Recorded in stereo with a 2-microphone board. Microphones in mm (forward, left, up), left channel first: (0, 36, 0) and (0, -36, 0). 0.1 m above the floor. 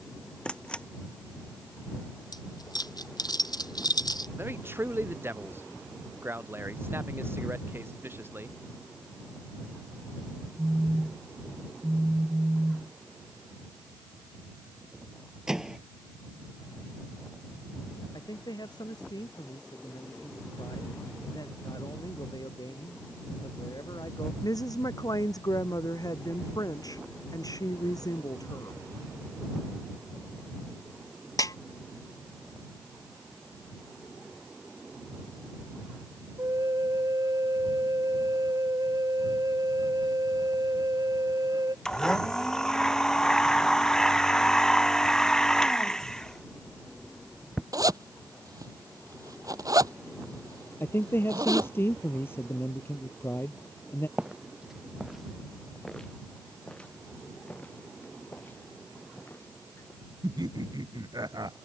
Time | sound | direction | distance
0.5 | a camera shutter | 15° left (ahead or behind) | ?
2.3 | keys jangling | 70° left (ahead or behind) | ?
4.4 | a man speaking | 35° right (ahead or behind) | ?
10.6 | a phone buzzing | 50° right (ahead or behind) | ?
15.5 | a microwave | 10° right (ahead or behind) | ?
18.1 | a man speaking | 80° left | ?
24.4 | a woman speaking | 60° left (ahead or behind) | ?
31.4 | a snare drum | 60° left (ahead or behind) | ?
36.4 | a flute | 60° right (ahead or behind) | ?
41.9 | a blender | 10° left (ahead or behind) | ?
47.7 | a zipper | 60° right (ahead or behind) | ?
50.8 | a man speaking | 35° left (ahead or behind) | ?
54.2 | footsteps | 15° right (ahead or behind) | ?
60.2 | laughter | 70° right (ahead or behind) | ?